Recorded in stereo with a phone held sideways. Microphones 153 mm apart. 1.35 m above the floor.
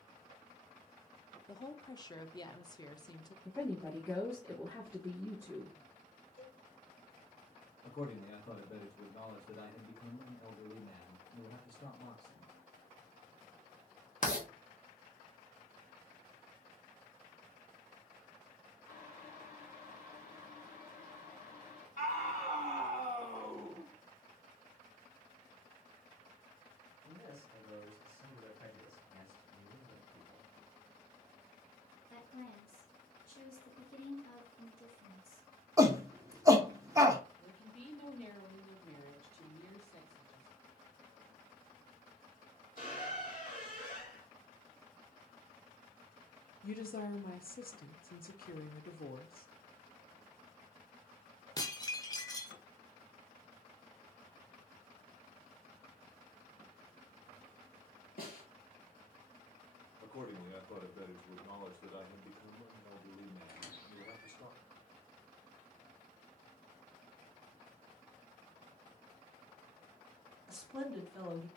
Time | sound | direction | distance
1.5 | a woman speaking | 25° left (ahead or behind) | 0.5 m
3.5 | a woman speaking | 20° left (ahead or behind) | 1.4 m
6.4 | a cowbell | 65° left (ahead or behind) | 2 m
7.8 | a man speaking | 50° left (ahead or behind) | 1.8 m
14.2 | writing | 55° left (ahead or behind) | 1.5 m
18.9 | boiling | 65° left (ahead or behind) | 2.5 m
22.0 | a scream | 65° left (ahead or behind) | 3 m
27.0 | a man speaking | 60° left (ahead or behind) | 3 m
32.1 | a woman speaking | 70° left (ahead or behind) | 2 m
35.8 | a shout | 20° right (ahead or behind) | 0.6 m
37.4 | a woman speaking | 45° left (ahead or behind) | 1.6 m
42.8 | a squeak | 65° left (ahead or behind) | 3 m
46.6 | a woman speaking | 75° left (ahead or behind) | 0.6 m
51.6 | dishes clattering | 25° left (ahead or behind) | 0.7 m
58.2 | a snare drum | 80° left | 1.8 m
60.0 | a man speaking | 70° left (ahead or behind) | 1.8 m
63.5 | a squeak | 70° left (ahead or behind) | 1.3 m
70.5 | a woman speaking | centre (ahead or behind) | 1.3 m